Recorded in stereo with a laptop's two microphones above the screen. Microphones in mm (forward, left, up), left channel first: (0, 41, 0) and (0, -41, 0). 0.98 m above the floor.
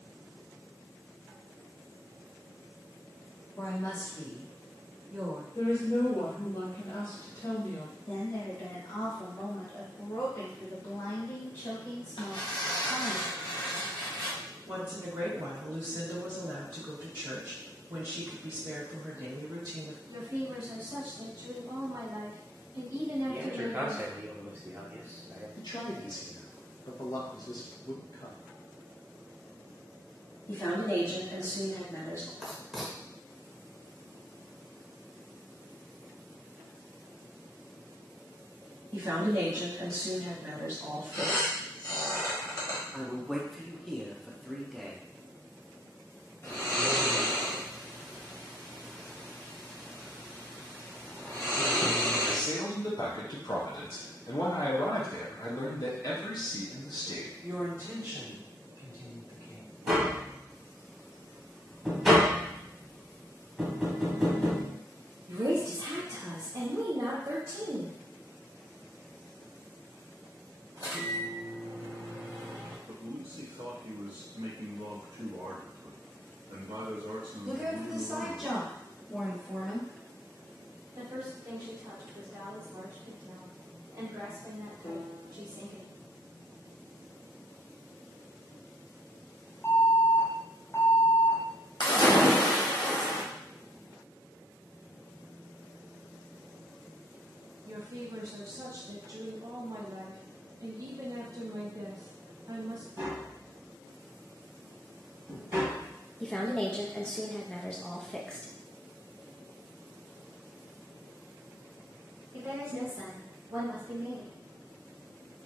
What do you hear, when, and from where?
3.6 s a woman speaking: 45° left (ahead or behind), 1.3 m; by 5.5 s 35° right (ahead or behind), 1.2 m
5.5 s a woman speaking: 45° left (ahead or behind), 1.6 m
8.1 s a woman speaking: 45° left (ahead or behind), 1.7 m
12.2 s tearing paper: 75° left (ahead or behind), 0.8 m
14.7 s a woman speaking: 60° right (ahead or behind), 1.0 m
20.1 s a woman speaking: 60° right (ahead or behind), 1.4 m
23.3 s a man speaking: 30° right (ahead or behind), 0.7 m
25.6 s a man speaking: 55° left (ahead or behind), 0.8 m
30.5 s a woman speaking: 35° left (ahead or behind), 1.6 m
32.4 s writing: centre (ahead or behind), 1.1 m
38.9 s a woman speaking: 50° right (ahead or behind), 1.6 m
41.1 s a squeak: 45° left (ahead or behind), 1.0 m
42.9 s a man speaking: centre (ahead or behind), 0.5 m
46.4 s snoring: 35° left (ahead or behind), 1.0 m
52.2 s a man speaking: 60° left (ahead or behind), 0.6 m
57.4 s a woman speaking: 50° right (ahead or behind), 1.3 m
59.9 s tapping: 5° right (ahead or behind), 0.9 m
65.3 s a woman speaking: 45° right (ahead or behind), 0.7 m
70.8 s a microwave: 50° right (ahead or behind), 1.4 m
72.9 s a man speaking: 65° right (ahead or behind), 0.9 m
77.5 s a woman speaking: 5° right (ahead or behind), 1.1 m
81.0 s a woman speaking: 50° right (ahead or behind), 1.3 m
84.8 s a piano: 45° left (ahead or behind), 0.7 m
89.6 s an alarm: 35° left (ahead or behind), 1.0 m
91.8 s a splash: 70° left (ahead or behind), 0.7 m
97.7 s a woman speaking: 45° right (ahead or behind), 0.6 m
103.0 s tapping: 35° right (ahead or behind), 0.9 m
106.2 s a woman speaking: 15° left (ahead or behind), 0.6 m
112.3 s a woman speaking: 50° right (ahead or behind), 0.8 m